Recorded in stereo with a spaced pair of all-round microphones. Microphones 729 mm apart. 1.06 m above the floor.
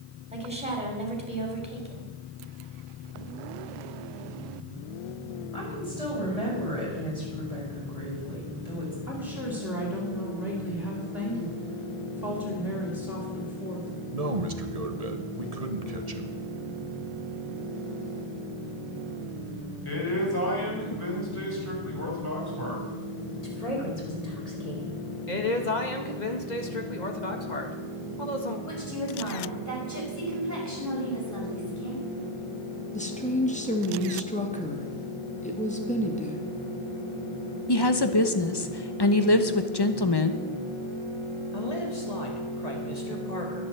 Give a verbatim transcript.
like a shadow never to be overtaken. I can still remember it, answered Rebecca gravely, though it's, I'm sure, sir, I don't know rightly how to thank you, faltered Mary softly forth. No, Mister Gotobed, we couldn't catch him. It is, I am convinced, a strictly orthodox bark. Its fragrance was intoxicating. It is, I am convinced, a strictly orthodox heart. Although some... Which do you admire? That gypsy complexion or Lena's lovely skin? The strange surname struck her. It was Benedict. He has a business, and he lives with gentlemen. A landslide, cried Mister Parker,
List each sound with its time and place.
0.3 s a woman speaking: 10° right (ahead or behind), 3.5 m
5.5 s a woman speaking: 55° left (ahead or behind), 7 m
9.1 s a woman speaking: 20° left (ahead or behind), 3 m
14.1 s a man speaking: 55° right (ahead or behind), 1.3 m
19.9 s a man speaking: 30° left (ahead or behind), 6 m
23.4 s a woman speaking: 55° left (ahead or behind), 4 m
25.3 s a man speaking: 75° left (ahead or behind), 2.0 m
28.7 s a woman speaking: 25° left (ahead or behind), 6 m
33.0 s a woman speaking: 10° left (ahead or behind), 2 m
37.7 s a woman speaking: 35° left (ahead or behind), 1.1 m
41.5 s a man speaking: 60° left (ahead or behind), 2.0 m